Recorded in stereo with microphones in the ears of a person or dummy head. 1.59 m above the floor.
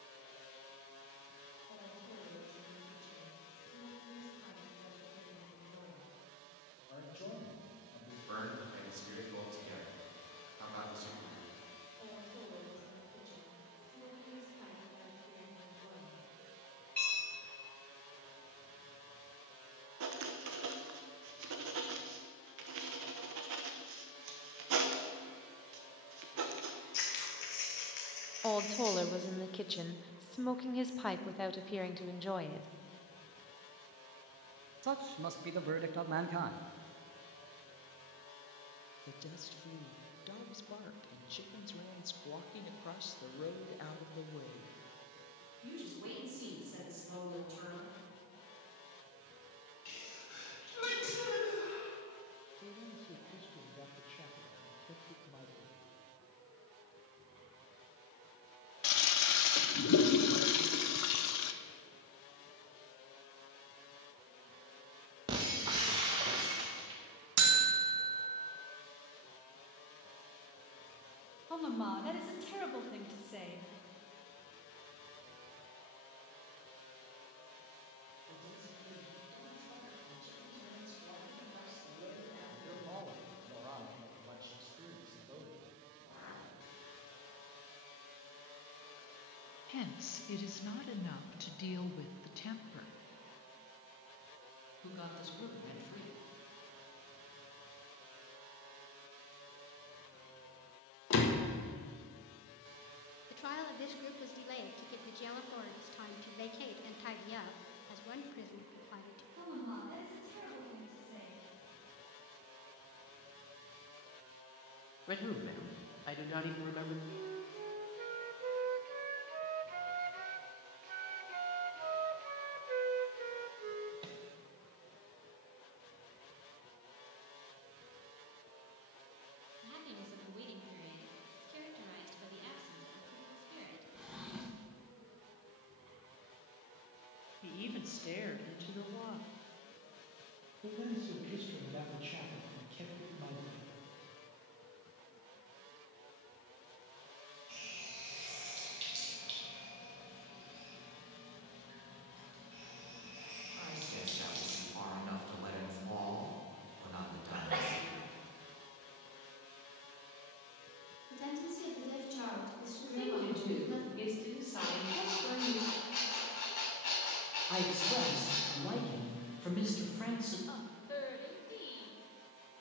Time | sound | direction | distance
1.7 | a woman speaking | 65° left (ahead or behind) | 3.5 m
6.9 | a man speaking | 40° left (ahead or behind) | 3 m
8.3 | a man speaking | 70° right (ahead or behind) | 3 m
12.0 | a woman speaking | 15° right (ahead or behind) | 5 m
17.0 | a bell | 10° left (ahead or behind) | 3.5 m
20.0 | writing | 65° right (ahead or behind) | 1.1 m
26.9 | scissors | 55° left (ahead or behind) | 1.7 m
28.4 | a woman speaking | centre (ahead or behind) | 0.7 m
34.8 | a man speaking | 50° right (ahead or behind) | 0.6 m
39.1 | a woman speaking | 65° left (ahead or behind) | 1.0 m
45.6 | a woman speaking | 70° right (ahead or behind) | 5.5 m
49.9 | a sneeze | 80° left | 4.5 m
52.6 | a man speaking | 10° left (ahead or behind) | 1.1 m
58.8 | a toilet flushing | 85° left | 0.9 m
65.3 | breaking glass | 20° right (ahead or behind) | 0.8 m
67.4 | a buzzer | 80° right | 1.8 m
71.5 | a woman speaking | centre (ahead or behind) | 1.8 m
78.3 | a woman speaking | 50° right (ahead or behind) | 4 m
82.5 | a man speaking | 15° right (ahead or behind) | 1.7 m
86.0 | a whoosh | 75° left (ahead or behind) | 1.6 m
89.7 | a woman speaking | 45° left (ahead or behind) | 0.7 m
94.8 | a woman speaking | 75° left (ahead or behind) | 2.5 m
101.1 | a door slam | 70° left (ahead or behind) | 1.8 m
103.3 | a woman speaking | 55° left (ahead or behind) | 0.9 m
109.4 | a woman speaking | 40° right (ahead or behind) | 2.5 m
115.1 | a man speaking | 25° left (ahead or behind) | 1.2 m
117.1 | a flute | 40° right (ahead or behind) | 0.6 m
124.0 | a microwave | 20° right (ahead or behind) | 0.9 m
129.6 | a woman speaking | 55° right (ahead or behind) | 1.7 m
133.9 | a drawer | 5° right (ahead or behind) | 0.7 m
137.4 | a woman speaking | 40° left (ahead or behind) | 1.0 m
140.6 | a man speaking | 30° right (ahead or behind) | 2.5 m
147.5 | a running tap | 30° right (ahead or behind) | 3.5 m
153.6 | a man speaking | 75° right (ahead or behind) | 3 m
157.3 | a sneeze | 40° right (ahead or behind) | 1.8 m
161.1 | a woman speaking | 75° left (ahead or behind) | 4 m
162.8 | a woman speaking | 20° left (ahead or behind) | 4.5 m
164.6 | an alarm clock | 45° left (ahead or behind) | 3 m
167.5 | a man speaking | 10° left (ahead or behind) | 3 m
170.5 | a woman speaking | 15° left (ahead or behind) | 1.8 m